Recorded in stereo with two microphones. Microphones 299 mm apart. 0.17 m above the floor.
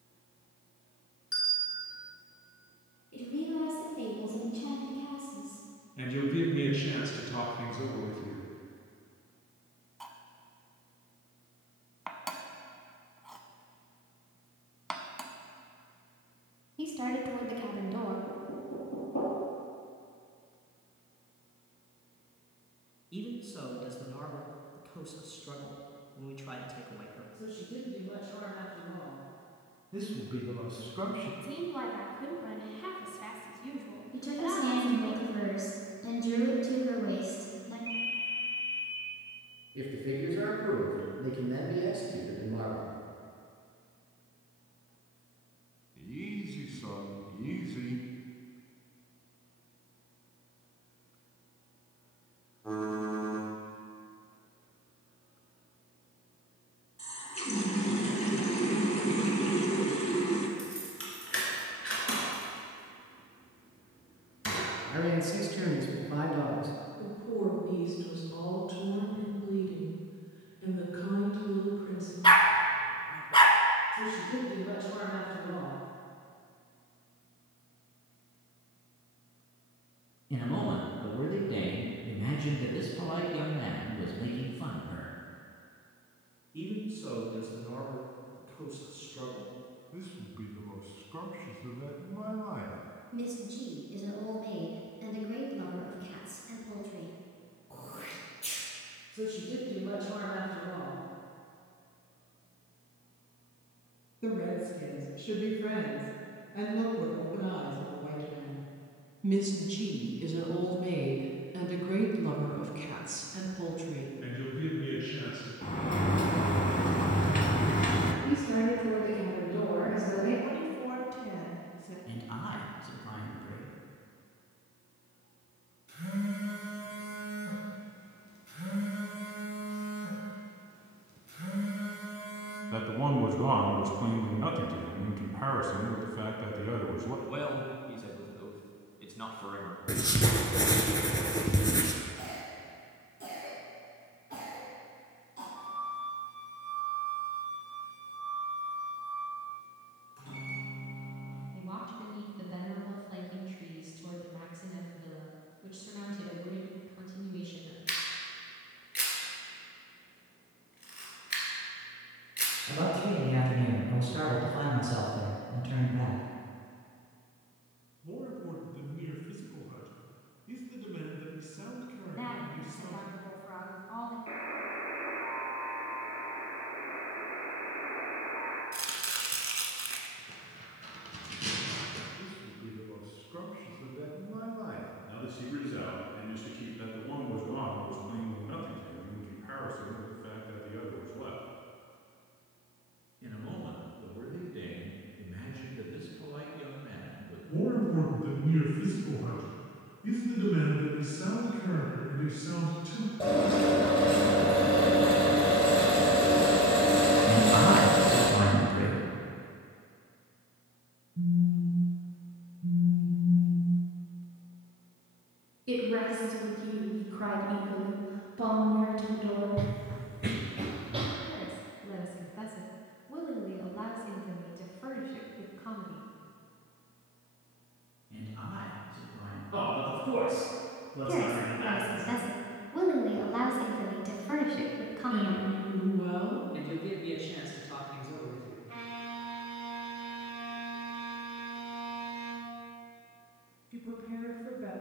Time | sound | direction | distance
1.3 | a bell | 50° right (ahead or behind) | 2.5 m
3.1 | a woman speaking | 65° left (ahead or behind) | 3 m
6.0 | a man speaking | 25° left (ahead or behind) | 1.4 m
10.0 | cutlery clinking | centre (ahead or behind) | 0.7 m
16.8 | a woman speaking | 15° right (ahead or behind) | 1.0 m
18.3 | knocking | 70° left (ahead or behind) | 2.5 m
23.1 | a man speaking | centre (ahead or behind) | 1.3 m
27.3 | a woman speaking | 20° left (ahead or behind) | 1.6 m
29.9 | a man speaking | 15° right (ahead or behind) | 1.3 m
31.4 | a woman speaking | centre (ahead or behind) | 1.5 m
34.1 | a woman speaking | 10° left (ahead or behind) | 1.9 m
37.9 | a ringtone | 10° left (ahead or behind) | 1.4 m
39.8 | a man speaking | 55° right (ahead or behind) | 2.5 m
46.0 | a man speaking | centre (ahead or behind) | 1.1 m
52.6 | typing on a keyboard | 5° left (ahead or behind) | 1.4 m
57.0 | a running tap | 20° left (ahead or behind) | 0.7 m
60.6 | keys jangling | 50° left (ahead or behind) | 1.7 m
64.9 | a man speaking | 55° right (ahead or behind) | 1.7 m
67.0 | a woman speaking | 55° left (ahead or behind) | 3 m
72.2 | a dog barking | 15° left (ahead or behind) | 0.7 m
73.9 | a woman speaking | 45° left (ahead or behind) | 2 m
80.3 | a man speaking | 20° left (ahead or behind) | 1.0 m
86.5 | a man speaking | 10° right (ahead or behind) | 2 m
89.9 | a man speaking | 10° right (ahead or behind) | 1.0 m
93.1 | a woman speaking | 35° right (ahead or behind) | 1.5 m
97.7 | throat clearing | 20° left (ahead or behind) | 1.9 m
99.1 | a woman speaking | 15° right (ahead or behind) | 1.8 m
104.2 | a woman speaking | 30° left (ahead or behind) | 1.9 m
109.2 | a woman speaking | 25° right (ahead or behind) | 1.1 m
114.2 | a man speaking | 50° left (ahead or behind) | 1.7 m
115.6 | a sliding door | 25° left (ahead or behind) | 0.5 m
118.2 | a woman speaking | 55° left (ahead or behind) | 2.5 m
120.4 | a woman speaking | 35° left (ahead or behind) | 1.6 m
122.1 | a man speaking | 20° left (ahead or behind) | 1.2 m
125.9 | a phone buzzing | 35° right (ahead or behind) | 1.7 m
132.7 | a man speaking | 15° right (ahead or behind) | 1.0 m
137.3 | a man speaking | 5° left (ahead or behind) | 1.1 m
139.9 | writing | 15° left (ahead or behind) | 0.7 m
142.2 | a cough | 35° right (ahead or behind) | 1.7 m
145.6 | a flute | centre (ahead or behind) | 1.6 m
150.2 | a microwave | 55° left (ahead or behind) | 2.5 m
151.5 | a woman speaking | 15° right (ahead or behind) | 1.2 m
157.9 | a camera shutter | 35° left (ahead or behind) | 1.7 m
162.7 | a man speaking | 25° right (ahead or behind) | 2 m
168.0 | a man speaking | 25° right (ahead or behind) | 1.4 m
172.1 | a woman speaking | 10° left (ahead or behind) | 1.3 m
174.3 | a buzzer | 20° left (ahead or behind) | 1.4 m
178.7 | chopping | 45° right (ahead or behind) | 0.7 m
180.2 | tearing paper | 30° right (ahead or behind) | 1.4 m
182.2 | a man speaking | 15° right (ahead or behind) | 1.8 m
185.1 | a man speaking | 40° left (ahead or behind) | 1.9 m
186.8 | a man speaking | 45° left (ahead or behind) | 1.9 m
193.2 | a man speaking | 50° right (ahead or behind) | 2 m
197.5 | a man speaking | 55° left (ahead or behind) | 3 m
203.2 | a drill | 15° left (ahead or behind) | 2.5 m
207.3 | a man speaking | 30° left (ahead or behind) | 1.2 m
211.2 | a phone buzzing | 30° right (ahead or behind) | 1.7 m
215.7 | a woman speaking | 50° right (ahead or behind) | 2.5 m
219.6 | running footsteps | 80° right | 0.6 m
221.2 | a woman speaking | 10° left (ahead or behind) | 1.2 m
228.1 | a man speaking | 45° right (ahead or behind) | 3 m
229.5 | a man speaking | 40° right (ahead or behind) | 1.7 m
231.1 | a woman speaking | centre (ahead or behind) | 1.3 m
235.1 | a woman speaking | 50° right (ahead or behind) | 2 m
236.5 | a man speaking | 20° left (ahead or behind) | 2 m
238.7 | a violin | 70° right (ahead or behind) | 0.8 m
243.7 | a woman speaking | 30° right (ahead or behind) | 2.0 m